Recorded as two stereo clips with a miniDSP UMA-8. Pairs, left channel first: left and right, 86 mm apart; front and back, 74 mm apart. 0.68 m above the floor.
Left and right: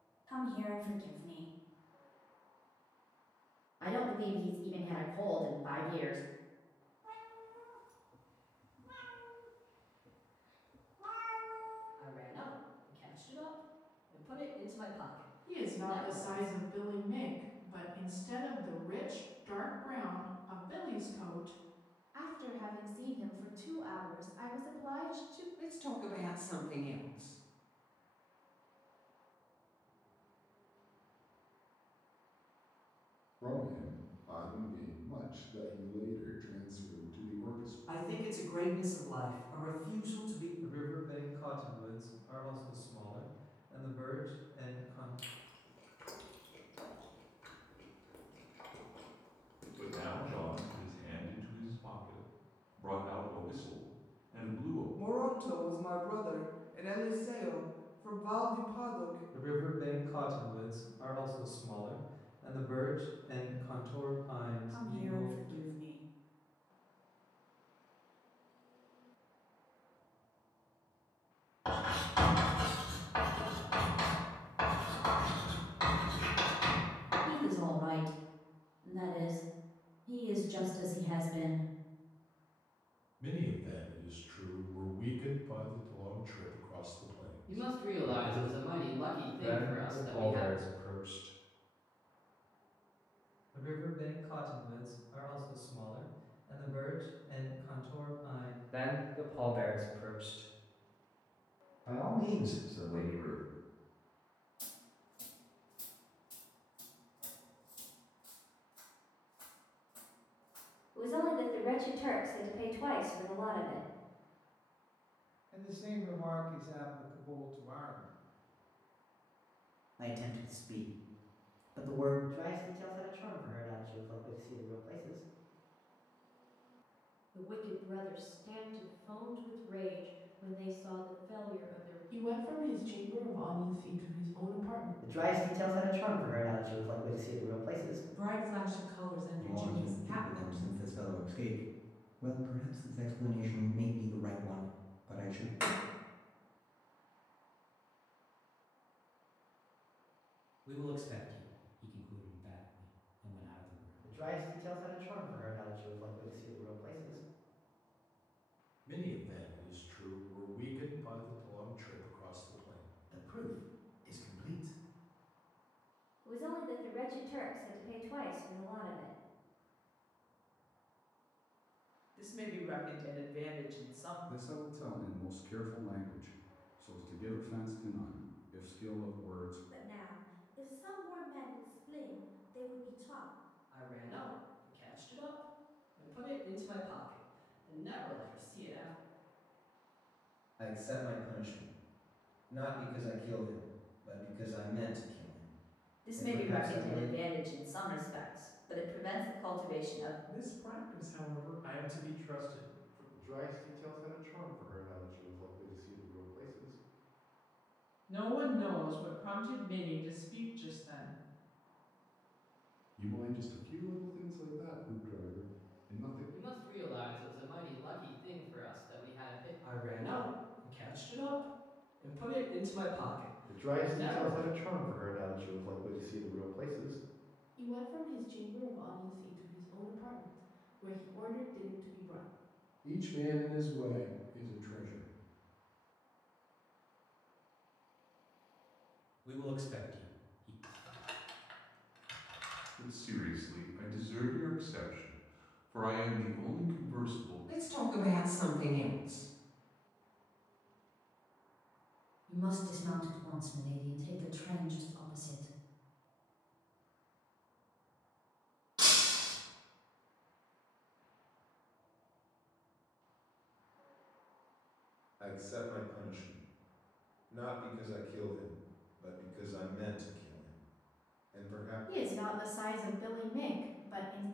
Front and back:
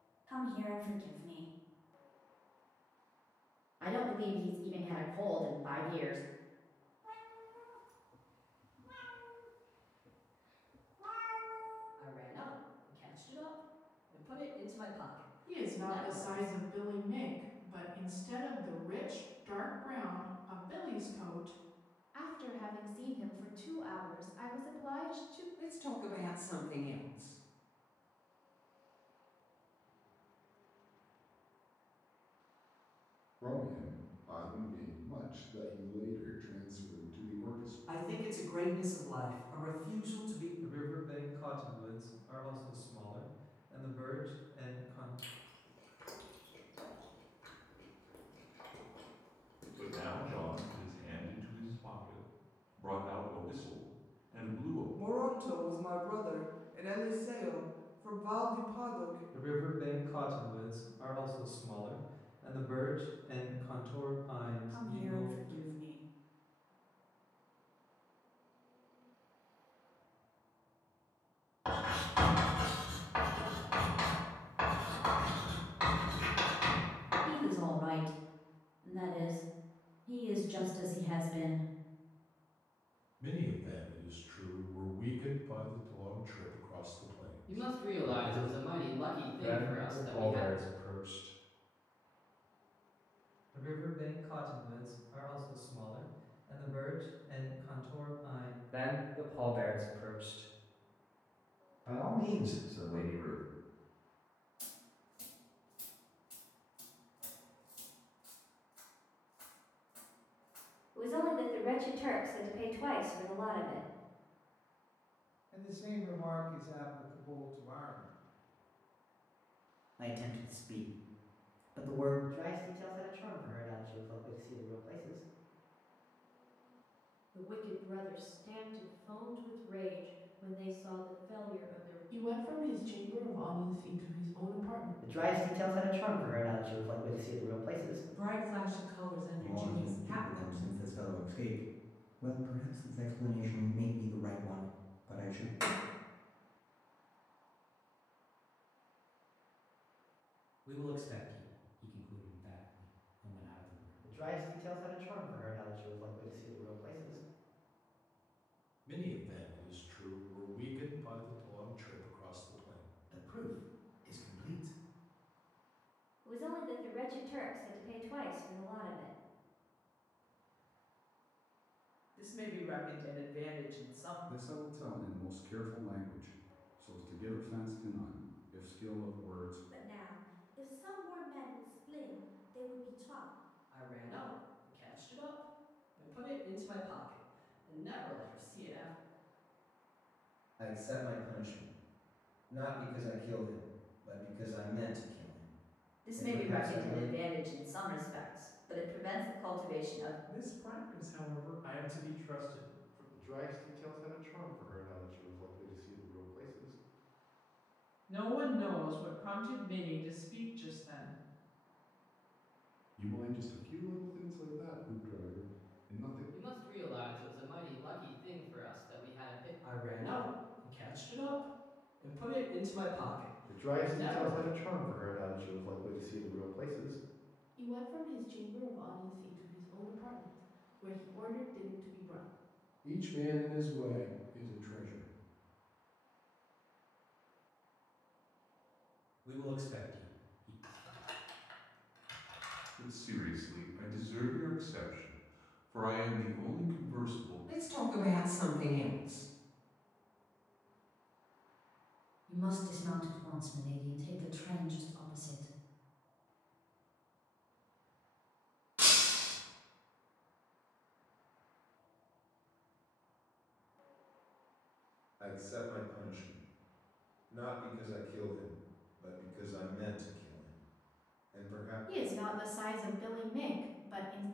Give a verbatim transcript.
Come here and forgive me. I don't believe he's even had a cold in five years. I ran up and catched it up and put it into my pocket. He is not the size of Billy Mink, but instead of the rich, dark brown of Billy's coat. After having seen him for two hours, I was obliged to... Let's talk about something else. From him, Auden gained much that he later transferred to the orchestra. I think it's a greatness of life, a refusal to be... The riverbank cottonwoods are also smaller, and the birch and con... But now John put his hand into his pocket, brought out a whistle, and blew it. Moronto was my brother, and Eliseo from Val di Padok. The riverbank cottonwoods are also smaller, and the birch and contour pines... Come here and forgive me. He is all right. That is, he is just as he has been. Many of them, it is true, were weakened by the long trip across the plains. You must realize it was a mighty lucky thing then for us that we had... approached. The riverbank cottonwoods are also smaller, and the birch and contour pine... Then the pallbearers approached. By all means, said Lady Ruth. It was only that the wretched Turks had to pay twice for the lot of it. And the same remark is applicable to Ireland. I attempted to speak, but the word drives details had a charm for her, and she was likely to see the real places. The wicked brothers stamped and foamed with rage when they saw the failure of their... He went from his chamber of honesty to his own apartment. The driest details had a charm for her, now that she was likely to see the real places. The bright flash of colors under Jimmy's hat since this fellow escaped. Well, perhaps this explanation may be the right one, but I should... We will expect you, he concluded emphatically, and went out of the room. The driest details had a charm for her, now that she was likely to see the real places. Many of them, it is true, were weakened by the long trip across the plain. The proof is complete. It was only that the wretched Turks had to pay twice for the lot of it. This may be reckoned an advantage in some... This I will tell in most careful language, so as to give offense to none, if skill of words... But now, if some more men would spling, they would be taught. I ran out and catched it up and put it into my pocket, and never let her see it after. I accept my punishment, not because I killed him, but because I meant to kill him. This and may be reckoned an advantage in some respects, but it prevents the cultivation of... This practice, however, I am to be trusted, for the driest details had a charm for her now that she was likely to see the real places. No one knows what prompted Minnie to speak just then. You mind just a few little things like that, Hoopdriver, and nothing... You must realize it was a mighty lucky thing for us that we had a bit... I ran out and catched it up and put it into my pocket. The driest details had a charm for her now that she was likely to see the real places. He went from his chamber of honesty to his own apartment, where he ordered dinner to be brought. Each man in his way is a treasure. We will expect you. But seriously, I deserve your exception, for I am the only conversable... Let's talk about something else. You must dismount at once, my lady, and take the train just opposite. I accept my punishment, not because I killed him, but because I meant to kill him. And perhaps... He is not the size of Billy Mink, but in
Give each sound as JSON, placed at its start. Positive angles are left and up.
{"t": 0.3, "sound": "a woman speaking", "azimuth_deg": 115, "distance_m": 1.3}
{"t": 3.8, "sound": "a woman speaking", "azimuth_deg": 115, "distance_m": 0.8}
{"t": 7.0, "sound": "a cat meowing", "azimuth_deg": -150, "distance_m": 1.6}
{"t": 12.0, "sound": "a man speaking", "azimuth_deg": -175, "distance_m": 1.1}
{"t": 15.5, "sound": "a woman speaking", "azimuth_deg": 95, "distance_m": 1.8}
{"t": 22.1, "sound": "a woman speaking", "azimuth_deg": -70, "distance_m": 0.6}
{"t": 25.6, "sound": "a man speaking", "azimuth_deg": 25, "distance_m": 0.6}
{"t": 33.4, "sound": "a man speaking", "azimuth_deg": 70, "distance_m": 0.9}
{"t": 37.9, "sound": "a man speaking", "azimuth_deg": 85, "distance_m": 1.1}
{"t": 40.6, "sound": "a man speaking", "azimuth_deg": 100, "distance_m": 1.0}
{"t": 45.2, "sound": "chewing", "azimuth_deg": 35, "distance_m": 0.7}
{"t": 49.8, "sound": "a man speaking", "azimuth_deg": -135, "distance_m": 0.9}
{"t": 55.0, "sound": "a woman speaking", "azimuth_deg": 145, "distance_m": 0.6}
{"t": 59.3, "sound": "a man speaking", "azimuth_deg": 65, "distance_m": 0.9}
{"t": 64.7, "sound": "a woman speaking", "azimuth_deg": -145, "distance_m": 0.6}
{"t": 71.7, "sound": "writing", "azimuth_deg": 110, "distance_m": 1.7}
{"t": 77.3, "sound": "a woman speaking", "azimuth_deg": -115, "distance_m": 0.8}
{"t": 83.2, "sound": "a man speaking", "azimuth_deg": 165, "distance_m": 1.2}
{"t": 87.5, "sound": "a man speaking", "azimuth_deg": -75, "distance_m": 1.4}
{"t": 89.4, "sound": "a man speaking", "azimuth_deg": 45, "distance_m": 1.4}
{"t": 93.5, "sound": "a man speaking", "azimuth_deg": 105, "distance_m": 1.9}
{"t": 98.7, "sound": "a man speaking", "azimuth_deg": -155, "distance_m": 0.5}
{"t": 101.8, "sound": "a man speaking", "azimuth_deg": 80, "distance_m": 1.8}
{"t": 104.6, "sound": "a dropped coin", "azimuth_deg": 100, "distance_m": 1.6}
{"t": 111.0, "sound": "a woman speaking", "azimuth_deg": 70, "distance_m": 1.3}
{"t": 115.5, "sound": "a man speaking", "azimuth_deg": -20, "distance_m": 0.7}
{"t": 120.0, "sound": "a man speaking", "azimuth_deg": -125, "distance_m": 0.6}
{"t": 122.2, "sound": "a man speaking", "azimuth_deg": -125, "distance_m": 1.4}
{"t": 127.3, "sound": "a woman speaking", "azimuth_deg": -130, "distance_m": 1.6}
{"t": 132.1, "sound": "a woman speaking", "azimuth_deg": -160, "distance_m": 1.8}
{"t": 135.0, "sound": "a man speaking", "azimuth_deg": -120, "distance_m": 0.7}
{"t": 138.1, "sound": "a woman speaking", "azimuth_deg": -130, "distance_m": 1.5}
{"t": 139.4, "sound": "a man speaking", "azimuth_deg": -25, "distance_m": 0.8}
{"t": 145.6, "sound": "chopping", "azimuth_deg": -155, "distance_m": 1.7}
{"t": 150.7, "sound": "a man speaking", "azimuth_deg": -130, "distance_m": 1.6}
{"t": 154.0, "sound": "a man speaking", "azimuth_deg": -65, "distance_m": 0.9}
{"t": 158.9, "sound": "a man speaking", "azimuth_deg": 85, "distance_m": 0.8}
{"t": 163.1, "sound": "a man speaking", "azimuth_deg": 115, "distance_m": 1.7}
{"t": 166.2, "sound": "a woman speaking", "azimuth_deg": 90, "distance_m": 0.6}
{"t": 172.2, "sound": "a woman speaking", "azimuth_deg": -5, "distance_m": 0.8}
{"t": 174.3, "sound": "a man speaking", "azimuth_deg": 135, "distance_m": 0.7}
{"t": 179.7, "sound": "a woman speaking", "azimuth_deg": 100, "distance_m": 1.0}
{"t": 183.7, "sound": "a man speaking", "azimuth_deg": -140, "distance_m": 1.5}
{"t": 190.6, "sound": "a man speaking", "azimuth_deg": 170, "distance_m": 1.0}
{"t": 196.1, "sound": "a woman speaking", "azimuth_deg": 105, "distance_m": 1.5}
{"t": 200.3, "sound": "a woman speaking", "azimuth_deg": 80, "distance_m": 1.5}
{"t": 201.6, "sound": "a man speaking", "azimuth_deg": -155, "distance_m": 1.6}
{"t": 203.1, "sound": "a man speaking", "azimuth_deg": -100, "distance_m": 0.7}
{"t": 208.1, "sound": "a woman speaking", "azimuth_deg": 75, "distance_m": 1.6}
{"t": 213.0, "sound": "a man speaking", "azimuth_deg": -100, "distance_m": 1.5}
{"t": 216.3, "sound": "a man speaking", "azimuth_deg": 50, "distance_m": 1.1}
{"t": 219.6, "sound": "a man speaking", "azimuth_deg": -150, "distance_m": 1.6}
{"t": 223.5, "sound": "a man speaking", "azimuth_deg": -30, "distance_m": 0.6}
{"t": 227.6, "sound": "a woman speaking", "azimuth_deg": 75, "distance_m": 1.5}
{"t": 232.8, "sound": "a man speaking", "azimuth_deg": 60, "distance_m": 0.8}
{"t": 239.2, "sound": "a man speaking", "azimuth_deg": 175, "distance_m": 0.8}
{"t": 240.6, "sound": "typing on a keyboard", "azimuth_deg": 10, "distance_m": 0.5}
{"t": 242.8, "sound": "a man speaking", "azimuth_deg": -160, "distance_m": 0.8}
{"t": 247.5, "sound": "a man speaking", "azimuth_deg": 105, "distance_m": 1.9}
{"t": 252.3, "sound": "a woman speaking", "azimuth_deg": -95, "distance_m": 1.5}
{"t": 258.8, "sound": "breaking glass", "azimuth_deg": -115, "distance_m": 0.8}
{"t": 265.2, "sound": "a man speaking", "azimuth_deg": -145, "distance_m": 1.4}
{"t": 271.9, "sound": "a woman speaking", "azimuth_deg": 75, "distance_m": 0.8}